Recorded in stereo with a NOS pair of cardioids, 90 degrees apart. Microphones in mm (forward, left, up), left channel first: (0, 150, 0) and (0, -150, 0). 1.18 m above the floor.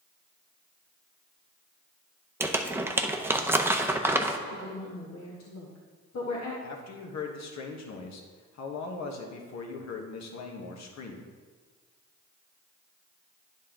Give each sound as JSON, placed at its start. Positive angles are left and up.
{"t": 2.4, "sound": "crumpling", "azimuth_deg": -10, "distance_m": 0.6}
{"t": 4.5, "sound": "a woman speaking", "azimuth_deg": 60, "distance_m": 1.6}
{"t": 6.6, "sound": "a man speaking", "azimuth_deg": 65, "distance_m": 1.5}